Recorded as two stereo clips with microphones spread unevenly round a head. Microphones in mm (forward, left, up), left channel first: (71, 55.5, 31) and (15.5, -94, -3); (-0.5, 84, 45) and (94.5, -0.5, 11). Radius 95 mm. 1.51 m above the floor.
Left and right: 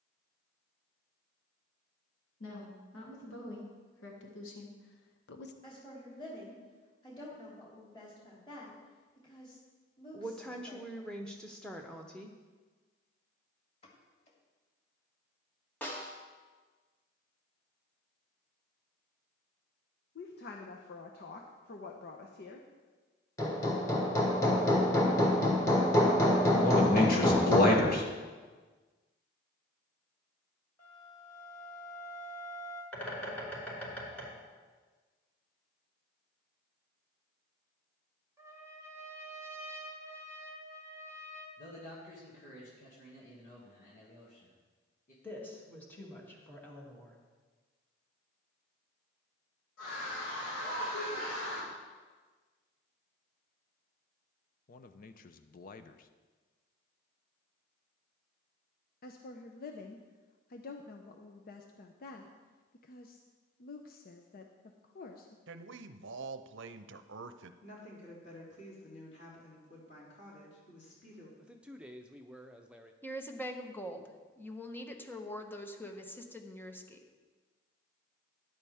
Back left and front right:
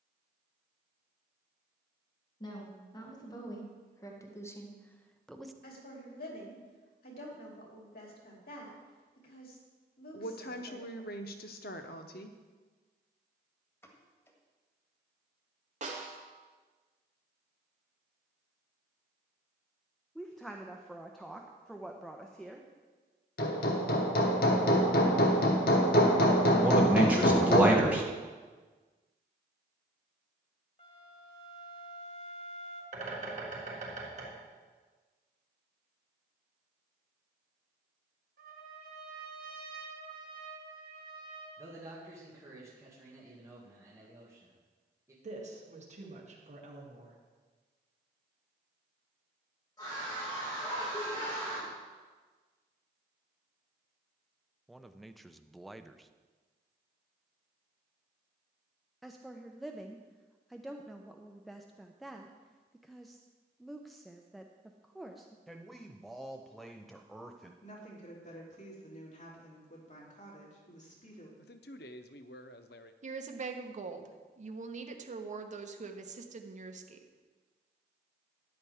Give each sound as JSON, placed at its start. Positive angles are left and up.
{"t": 2.4, "sound": "a woman speaking", "azimuth_deg": 80, "distance_m": 3.0}
{"t": 5.6, "sound": "a woman speaking", "azimuth_deg": 135, "distance_m": 3.0}
{"t": 10.1, "sound": "a woman speaking", "azimuth_deg": 155, "distance_m": 0.8}
{"t": 13.8, "sound": "a pop", "azimuth_deg": 90, "distance_m": 1.7}
{"t": 15.8, "sound": "a snare drum", "azimuth_deg": -10, "distance_m": 2.5}
{"t": 20.1, "sound": "a woman speaking", "azimuth_deg": 55, "distance_m": 1.0}
{"t": 23.4, "sound": "hammering", "azimuth_deg": 145, "distance_m": 1.1}
{"t": 26.6, "sound": "a man speaking", "azimuth_deg": 35, "distance_m": 2.5}
{"t": 30.8, "sound": "a flute", "azimuth_deg": 135, "distance_m": 1.9}
{"t": 32.9, "sound": "a bird", "azimuth_deg": -5, "distance_m": 5.0}
{"t": 38.4, "sound": "a trumpet", "azimuth_deg": -30, "distance_m": 2.0}
{"t": 41.6, "sound": "a man speaking", "azimuth_deg": 30, "distance_m": 2.5}
{"t": 45.2, "sound": "a woman speaking", "azimuth_deg": -10, "distance_m": 2.5}
{"t": 49.8, "sound": "a scream", "azimuth_deg": 80, "distance_m": 5.0}
{"t": 54.7, "sound": "a man speaking", "azimuth_deg": 55, "distance_m": 0.6}
{"t": 59.0, "sound": "a woman speaking", "azimuth_deg": 55, "distance_m": 0.7}
{"t": 65.5, "sound": "a man speaking", "azimuth_deg": -130, "distance_m": 0.6}
{"t": 67.6, "sound": "a woman speaking", "azimuth_deg": 110, "distance_m": 3.5}
{"t": 71.4, "sound": "a man speaking", "azimuth_deg": 165, "distance_m": 0.6}
{"t": 73.0, "sound": "a woman speaking", "azimuth_deg": -5, "distance_m": 1.2}